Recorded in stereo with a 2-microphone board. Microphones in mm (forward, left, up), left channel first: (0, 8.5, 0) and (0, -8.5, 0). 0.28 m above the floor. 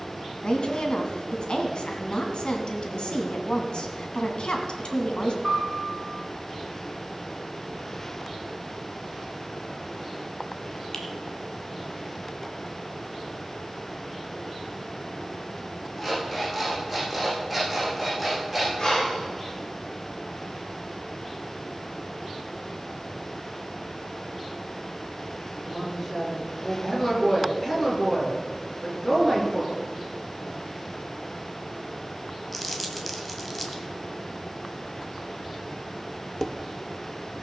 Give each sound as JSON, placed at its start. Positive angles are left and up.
{"t": 0.4, "sound": "a woman speaking", "side_deg": 60, "distance_m": 2.0}
{"t": 5.4, "sound": "a piano", "side_deg": 0, "distance_m": 5.0}
{"t": 10.9, "sound": "a finger snap", "side_deg": 25, "distance_m": 1.9}
{"t": 16.0, "sound": "an alarm clock", "side_deg": -5, "distance_m": 7.0}
{"t": 18.8, "sound": "breathing", "side_deg": 35, "distance_m": 4.5}
{"t": 25.6, "sound": "a woman speaking", "side_deg": 5, "distance_m": 4.5}
{"t": 32.5, "sound": "crumpling", "side_deg": 5, "distance_m": 1.9}
{"t": 36.4, "sound": "dishes clattering", "side_deg": 20, "distance_m": 0.6}